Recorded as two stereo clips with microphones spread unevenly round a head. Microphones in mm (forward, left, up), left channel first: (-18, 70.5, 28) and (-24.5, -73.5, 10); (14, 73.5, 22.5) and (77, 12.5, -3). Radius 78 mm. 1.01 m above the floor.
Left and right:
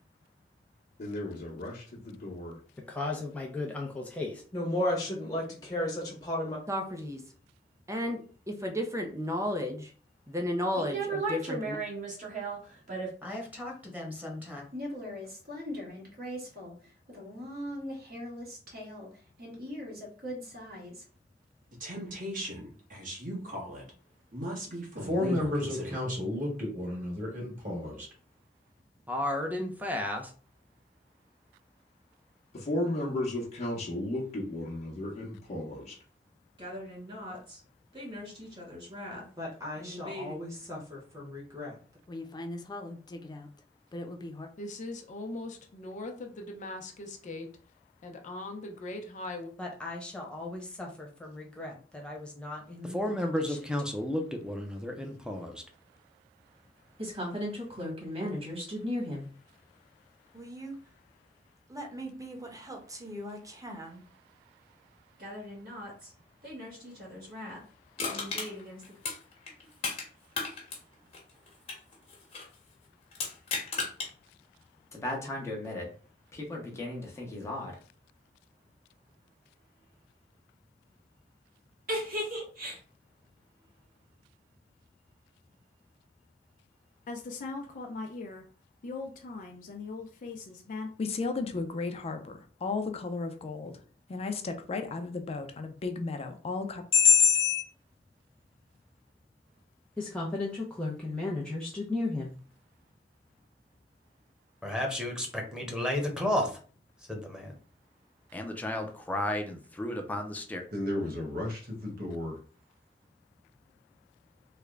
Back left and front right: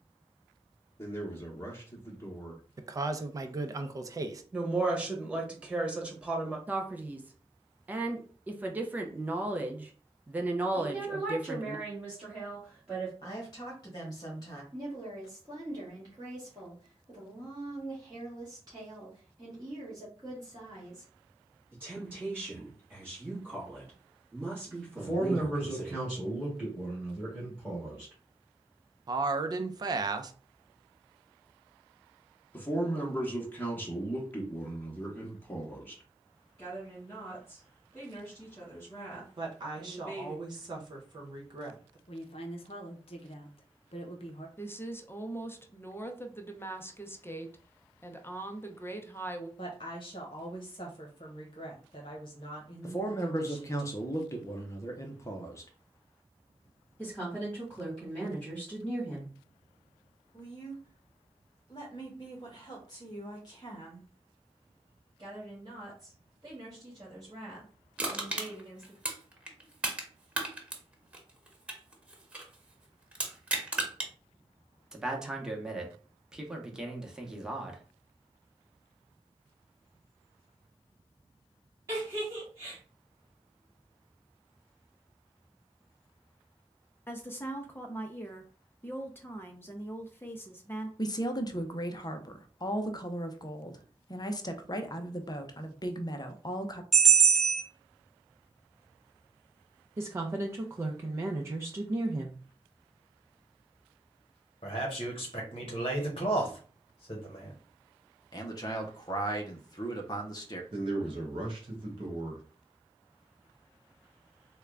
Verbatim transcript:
Then there was a rush to the door. The cause of my good uncle's haste. No more I shouldn't like to carry such a pot in my... Socrates. And if a different knowledge, then a knowledge of different... I never liked your marrying, Mister Hale, but if I have talked to them sometime. Nibbler is slender and graceful, with a long, hairless tail and ears of good size. The temptation, as you call it, must be for... The four members of the council looked at one another and paused. Hard and fast. The four members of council looked at one another and paused. Gathered in knots, they nursed each other's wrath. But I shall baby. always suffer from regret. When you find this hollow, dig it out. But it will be hard. This is almost north of the Damascus Gate and on the great highway. But I shall always suffer from regret that I was not in the... The four members of council looked at one another and paused. His confidential clerk and manager stood near him. Will you let me be what help to you I can? Gathered in knots, they nursed each other's wrath and inveighed against the... It's a bad time to admit it. People are beginning to think he's odd. As the sound caught my ear, the old times and the old faces vanished. We sailed into a great harbor, all the color of gold, and I stepped right out of the boat on a big meadow, all cut. His confidential clerk and manager stood near him. Perhaps you expect me to lay the cloth, said the man. And the child cried and threw it upon the stair. Then there was a rush to the door.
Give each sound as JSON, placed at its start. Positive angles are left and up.
{"t": 1.0, "sound": "a man speaking", "azimuth_deg": 70, "distance_m": 1.0}
{"t": 2.8, "sound": "a man speaking", "azimuth_deg": 5, "distance_m": 0.5}
{"t": 4.5, "sound": "a woman speaking", "azimuth_deg": 20, "distance_m": 1.3}
{"t": 6.7, "sound": "a man speaking", "azimuth_deg": -50, "distance_m": 0.6}
{"t": 10.8, "sound": "a woman speaking", "azimuth_deg": -120, "distance_m": 1.6}
{"t": 13.2, "sound": "a woman speaking", "azimuth_deg": -165, "distance_m": 1.2}
{"t": 14.7, "sound": "a woman speaking", "azimuth_deg": -105, "distance_m": 1.6}
{"t": 21.7, "sound": "a woman speaking", "azimuth_deg": -115, "distance_m": 1.4}
{"t": 25.0, "sound": "a man speaking", "azimuth_deg": -125, "distance_m": 1.7}
{"t": 29.1, "sound": "a woman speaking", "azimuth_deg": -15, "distance_m": 0.5}
{"t": 32.5, "sound": "a man speaking", "azimuth_deg": 55, "distance_m": 1.0}
{"t": 36.6, "sound": "a woman speaking", "azimuth_deg": -145, "distance_m": 2.0}
{"t": 39.4, "sound": "a woman speaking", "azimuth_deg": -25, "distance_m": 0.9}
{"t": 42.1, "sound": "a woman speaking", "azimuth_deg": 150, "distance_m": 0.6}
{"t": 44.6, "sound": "a woman speaking", "azimuth_deg": 60, "distance_m": 0.7}
{"t": 49.6, "sound": "a woman speaking", "azimuth_deg": 175, "distance_m": 1.0}
{"t": 52.8, "sound": "a man speaking", "azimuth_deg": -160, "distance_m": 0.6}
{"t": 57.0, "sound": "a woman speaking", "azimuth_deg": -140, "distance_m": 2.0}
{"t": 60.3, "sound": "a woman speaking", "azimuth_deg": -160, "distance_m": 0.8}
{"t": 65.2, "sound": "a woman speaking", "azimuth_deg": -90, "distance_m": 2.0}
{"t": 68.0, "sound": "crushing", "azimuth_deg": 35, "distance_m": 1.1}
{"t": 74.9, "sound": "a man speaking", "azimuth_deg": 15, "distance_m": 1.0}
{"t": 81.9, "sound": "a giggle", "azimuth_deg": -110, "distance_m": 1.6}
{"t": 87.1, "sound": "a woman speaking", "azimuth_deg": 60, "distance_m": 0.6}
{"t": 91.0, "sound": "a woman speaking", "azimuth_deg": 100, "distance_m": 0.5}
{"t": 96.9, "sound": "a bell", "azimuth_deg": 60, "distance_m": 0.8}
{"t": 100.0, "sound": "a woman speaking", "azimuth_deg": 0, "distance_m": 0.6}
{"t": 104.6, "sound": "a man speaking", "azimuth_deg": -175, "distance_m": 0.9}
{"t": 108.3, "sound": "a man speaking", "azimuth_deg": 170, "distance_m": 0.6}
{"t": 110.7, "sound": "a man speaking", "azimuth_deg": -70, "distance_m": 1.2}